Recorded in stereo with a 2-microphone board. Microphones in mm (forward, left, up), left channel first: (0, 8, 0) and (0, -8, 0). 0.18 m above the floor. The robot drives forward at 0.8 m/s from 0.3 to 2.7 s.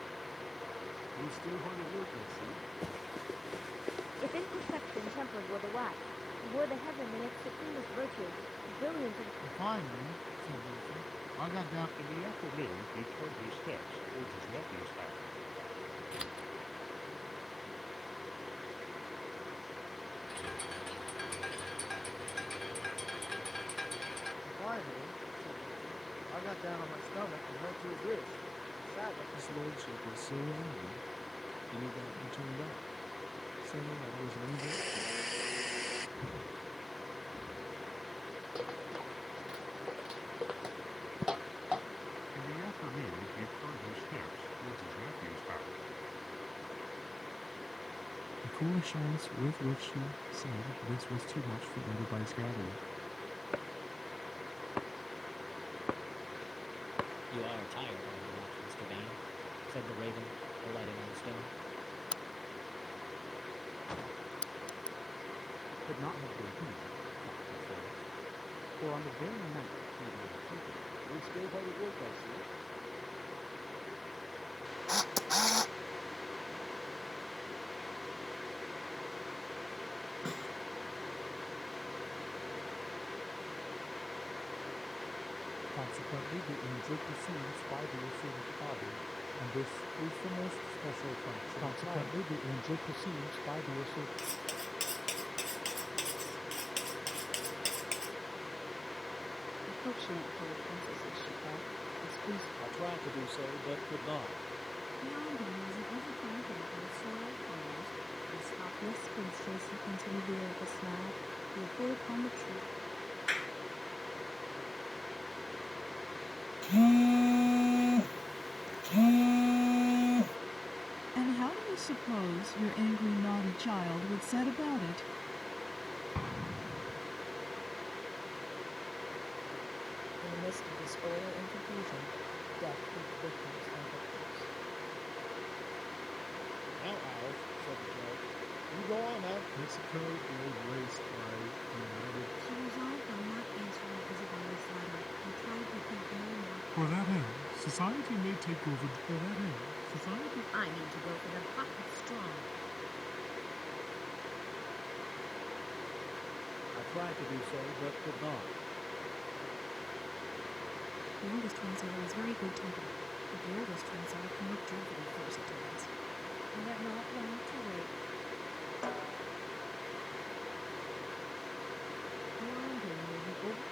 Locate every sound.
1.2 s a man speaking: 35° right (ahead or behind); by 2.6 s 25° right (ahead or behind)
2.8 s running footsteps: centre (ahead or behind); by 5.2 s 45° right (ahead or behind)
4.2 s a woman speaking: 45° right (ahead or behind)
9.4 s a man speaking: 20° left (ahead or behind)
12.0 s a man speaking: centre (ahead or behind)
16.1 s scissors: 70° right (ahead or behind)
20.3 s a bird: 15° left (ahead or behind)
24.4 s a man speaking: 40° left (ahead or behind)
29.3 s a man speaking: 5° right (ahead or behind)
34.5 s a blender: 10° right (ahead or behind)
36.2 s breathing: 35° left (ahead or behind)
38.5 s a rattle: 40° right (ahead or behind)
42.4 s a man speaking: centre (ahead or behind)
48.4 s a man speaking: 10° right (ahead or behind)
53.5 s chopping: 80° right
57.3 s a man speaking: 5° right (ahead or behind)
62.1 s a crack: 60° left (ahead or behind)
63.9 s a drawer: 30° left (ahead or behind)
65.7 s a man speaking: 15° right (ahead or behind)
71.1 s a man speaking: 70° right (ahead or behind)
74.9 s a camera shutter: 15° left (ahead or behind)
80.2 s a snare drum: 40° left (ahead or behind)
85.7 s a man speaking: 10° left (ahead or behind)
91.6 s a man speaking: 65° right (ahead or behind)
94.2 s cutlery clinking: 25° right (ahead or behind)
99.7 s a woman speaking: 75° right (ahead or behind)
102.6 s a man speaking: centre (ahead or behind)
105.0 s a woman speaking: 35° left (ahead or behind)
108.8 s a woman speaking: 55° right (ahead or behind)
113.3 s a clap: 30° left (ahead or behind)
116.6 s a phone buzzing: 40° left (ahead or behind)
121.2 s a woman speaking: 5° left (ahead or behind)
126.2 s an explosion: centre (ahead or behind)
130.2 s a woman speaking: 10° right (ahead or behind)
136.8 s a man speaking: 15° left (ahead or behind)
139.6 s a man speaking: 55° right (ahead or behind)
142.4 s a woman speaking: 50° right (ahead or behind)
146.8 s a man speaking: 25° left (ahead or behind)
149.1 s a man speaking: 50° right (ahead or behind)
150.5 s a woman speaking: 55° right (ahead or behind)
156.7 s a man speaking: 25° right (ahead or behind)
161.2 s a woman speaking: 40° left (ahead or behind)
166.5 s a woman speaking: 20° right (ahead or behind)
168.8 s a snare drum: 40° left (ahead or behind)
172.4 s a woman speaking: 80° right